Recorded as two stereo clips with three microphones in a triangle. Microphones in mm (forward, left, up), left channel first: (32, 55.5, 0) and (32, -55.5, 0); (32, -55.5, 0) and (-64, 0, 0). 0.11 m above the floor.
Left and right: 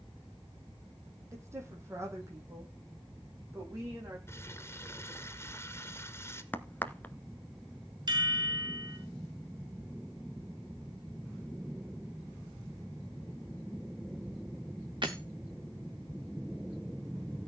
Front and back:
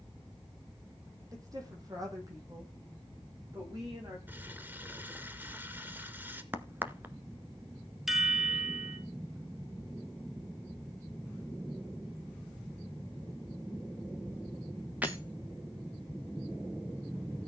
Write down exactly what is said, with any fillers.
It's different for other people, but we in our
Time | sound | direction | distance
1.3 | a woman speaking | 155° right | 5 m
4.3 | crumpling | 105° left | 1.8 m
6.5 | a crack | 125° left | 1.1 m
8.1 | a chime | 120° right | 2 m
15.0 | breaking glass | 135° right | 3 m